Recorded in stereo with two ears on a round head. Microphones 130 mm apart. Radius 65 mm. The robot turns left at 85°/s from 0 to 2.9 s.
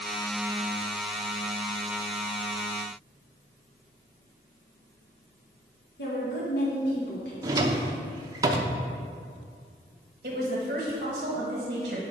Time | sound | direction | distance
6.0 | a woman speaking | 75° left (ahead or behind) | 1.7 m
7.4 | a drawer | 25° right (ahead or behind) | 0.6 m
10.2 | a woman speaking | 50° right (ahead or behind) | 1.5 m